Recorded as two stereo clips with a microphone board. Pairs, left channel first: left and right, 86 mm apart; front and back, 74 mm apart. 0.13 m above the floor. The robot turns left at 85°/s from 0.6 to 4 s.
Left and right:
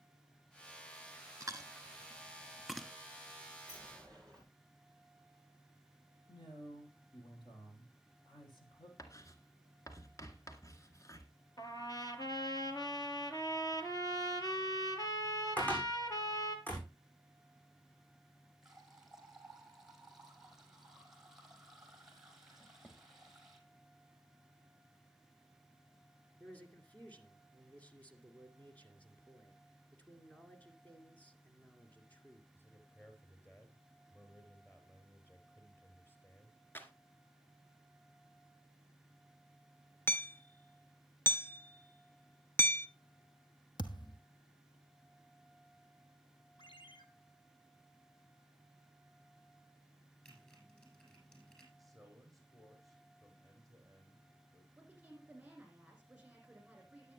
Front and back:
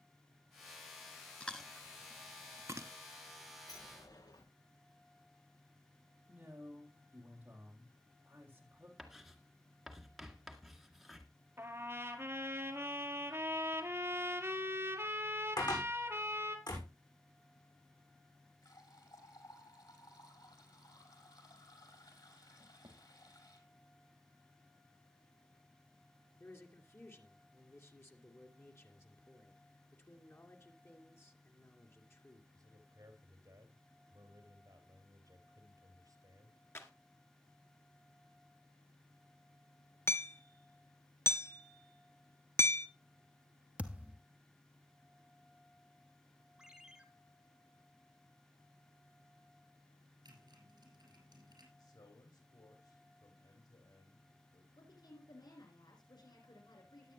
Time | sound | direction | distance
1.4 | chewing | 65° right | 1.0 m
3.7 | a sliding door | 40° left | 9.5 m
6.3 | a man speaking | 110° left | 5.5 m
9.0 | writing | 90° left | 2.0 m
11.6 | a trumpet | 125° left | 1.8 m
15.6 | a cupboard door | 20° left | 6.5 m
18.6 | a running tap | 5° right | 3 m
22.6 | a drawer | 160° left | 3 m
26.4 | a man speaking | 25° left | 2 m
32.5 | a man speaking | 155° left | 3 m
36.8 | a clap | 35° left | 1.5 m
40.1 | hammering | 35° left | 1.0 m
43.8 | a thud | 105° left | 1.1 m
46.6 | a ringtone | 95° left | 1.9 m
50.2 | typing on a keyboard | 165° left | 6 m
51.8 | a man speaking | straight ahead | 5.5 m
54.8 | a woman speaking | 10° right | 6 m